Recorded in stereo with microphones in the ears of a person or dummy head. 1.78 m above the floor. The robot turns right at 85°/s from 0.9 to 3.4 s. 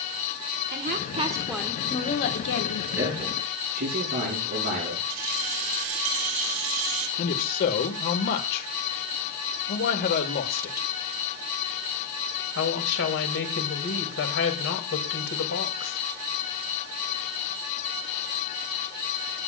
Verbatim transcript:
At half past one, Marilla again interfered. Choosing fine or violent. And if so, how much? And why had I lost it? How else shall I make him believe that I have not looked into the box?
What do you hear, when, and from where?
0.7 s a woman speaking: 60° right, 1.6 m; by 2.8 s 105° left, 1.6 m
2.9 s a man speaking: 175° right, 6.5 m; by 5.0 s 135° right, 6.5 m
5.1 s keys jangling: 50° right (ahead or behind), 1.7 m
7.2 s a man speaking: 50° left (ahead or behind), 1.7 m
12.6 s a woman speaking: 80° left, 2.5 m